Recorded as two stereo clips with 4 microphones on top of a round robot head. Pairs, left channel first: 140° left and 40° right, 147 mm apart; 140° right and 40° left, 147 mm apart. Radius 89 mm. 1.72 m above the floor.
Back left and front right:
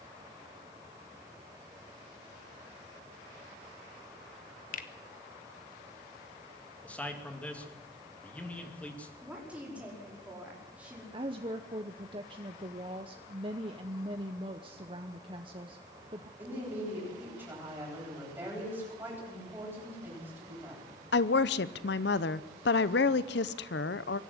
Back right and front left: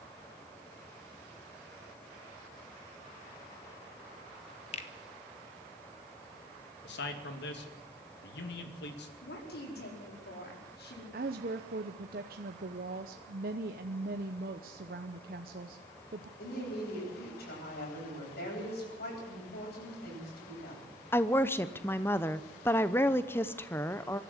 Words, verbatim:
Aside from this, the Union fleets... What do you take them for? As were for the protection of the walls, many and many moats surround the castles. But in the immediate future, however, there were various quite important things to be done. I worshipped my mother, but I rarely kissed her or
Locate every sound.
4.7 s a finger snap: 175° left, 1.3 m
6.8 s a man speaking: 140° right, 2.5 m
9.2 s a woman speaking: 125° right, 5 m
11.1 s a woman speaking: 15° left, 0.8 m
16.4 s a woman speaking: 115° right, 9 m
21.1 s a woman speaking: 145° left, 0.7 m